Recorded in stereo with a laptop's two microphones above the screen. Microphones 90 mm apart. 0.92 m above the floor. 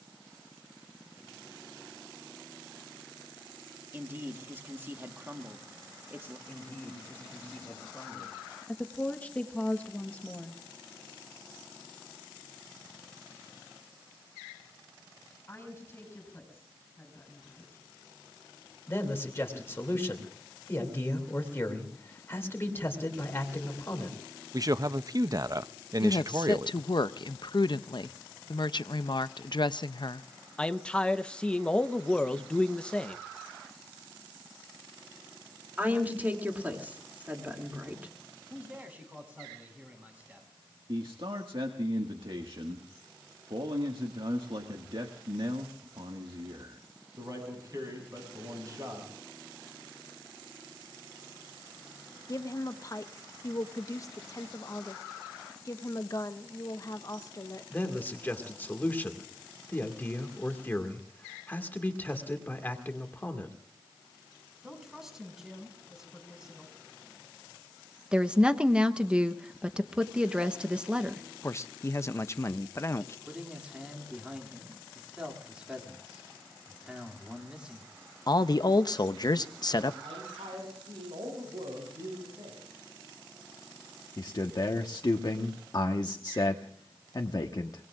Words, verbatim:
Indeed, his conceit had crumbled. Its Indeed, his conceit had crumbled. At the forge, they paused once more. I am to take your place, Then the suggested solution, the idea or theory, has to be tested by acting upon it. We shall have a few data, initiatorially. You have set to work imprudently, the merchant remarked, addressing her. I am tired of seeing all the world doing the same. I am to take your place, said Button Bright. Who's there? She called suddenly, hearing my step. He starts at the invitation, falling as it does like a death knell upon his ear. The rifle carried but for one shot. Give him a pipe, he will produce the tenth of August. Give him a gun, you will have Austerlitz. Then the suggested solution, the idea or theory, has to be tested by acting upon it. Don't trust him, Jim, whispered Lucille. There is nothing now to do but to put the address to this letter. Of course, he hasn't much money, but I don't... Putting his hand behind him, he felt his pheasants. He found one missing. All the old soldiers set up... He stood there, stooping, eyes set and vacant.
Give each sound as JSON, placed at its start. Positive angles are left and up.
{"t": 3.9, "sound": "a man speaking", "side_deg": -25, "distance_m": 1.4}
{"t": 6.5, "sound": "a man speaking", "side_deg": 20, "distance_m": 4.0}
{"t": 8.7, "sound": "a woman speaking", "side_deg": 15, "distance_m": 1.3}
{"t": 15.5, "sound": "a woman speaking", "side_deg": 30, "distance_m": 5.5}
{"t": 18.9, "sound": "a man speaking", "side_deg": 25, "distance_m": 2.5}
{"t": 24.5, "sound": "a man speaking", "side_deg": -45, "distance_m": 0.5}
{"t": 26.0, "sound": "a woman speaking", "side_deg": 55, "distance_m": 0.5}
{"t": 30.6, "sound": "a man speaking", "side_deg": 10, "distance_m": 0.8}
{"t": 35.8, "sound": "a woman speaking", "side_deg": -20, "distance_m": 2.5}
{"t": 38.5, "sound": "a man speaking", "side_deg": -15, "distance_m": 7.5}
{"t": 40.9, "sound": "a man speaking", "side_deg": -65, "distance_m": 1.7}
{"t": 47.2, "sound": "a man speaking", "side_deg": -40, "distance_m": 8.0}
{"t": 52.3, "sound": "a woman speaking", "side_deg": 35, "distance_m": 1.0}
{"t": 57.7, "sound": "a man speaking", "side_deg": 20, "distance_m": 2.0}
{"t": 64.6, "sound": "a woman speaking", "side_deg": -5, "distance_m": 6.5}
{"t": 68.1, "sound": "a woman speaking", "side_deg": -10, "distance_m": 0.9}
{"t": 71.4, "sound": "a man speaking", "side_deg": 30, "distance_m": 0.6}
{"t": 73.3, "sound": "a man speaking", "side_deg": -10, "distance_m": 2.5}
{"t": 78.3, "sound": "a man speaking", "side_deg": 45, "distance_m": 0.8}
{"t": 80.0, "sound": "a man speaking", "side_deg": -85, "distance_m": 8.0}
{"t": 84.2, "sound": "a man speaking", "side_deg": 50, "distance_m": 1.3}